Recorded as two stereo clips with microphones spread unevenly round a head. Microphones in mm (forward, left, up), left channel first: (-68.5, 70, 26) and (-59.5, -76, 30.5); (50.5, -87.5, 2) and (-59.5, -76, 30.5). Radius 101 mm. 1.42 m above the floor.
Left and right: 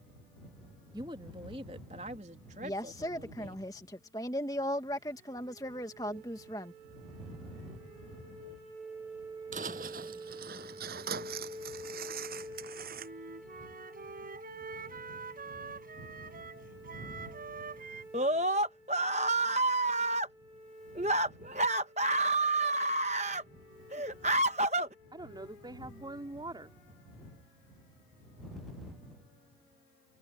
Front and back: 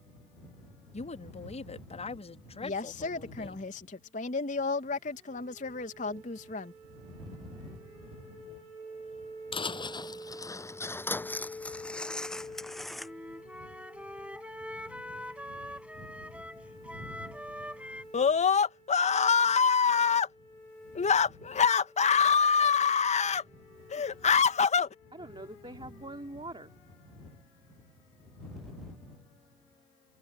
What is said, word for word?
You wouldn't believe it, but I was a dreadful Yes, sir, the Colonel hastened to explain. In the old records, Columbus River is called Goose Run. Oh! Ah! No! No! Ah! Oh! I don't know that they have boiling water.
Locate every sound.
0.9 s a woman speaking: 20° right; by 3.6 s 40° right
2.6 s a woman speaking: 20° left
9.5 s footsteps: 45° right; by 13.1 s 100° right
13.0 s a flute: 110° right
18.1 s a scream: 30° right
25.1 s a woman speaking: 145° right